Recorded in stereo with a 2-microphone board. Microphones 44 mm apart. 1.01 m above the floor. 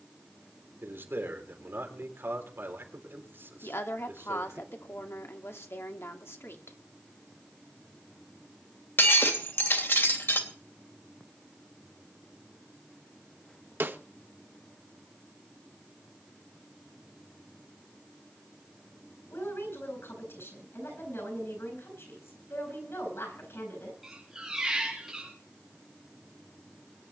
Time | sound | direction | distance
0.8 | a man speaking | 65° right (ahead or behind) | 4 m
3.6 | a woman speaking | 85° left | 2.0 m
9.0 | breaking glass | 65° left (ahead or behind) | 3 m
13.8 | a snare drum | 60° right (ahead or behind) | 1.3 m
19.3 | a woman speaking | 75° left (ahead or behind) | 10 m
24.0 | a squeak | 10° right (ahead or behind) | 5.5 m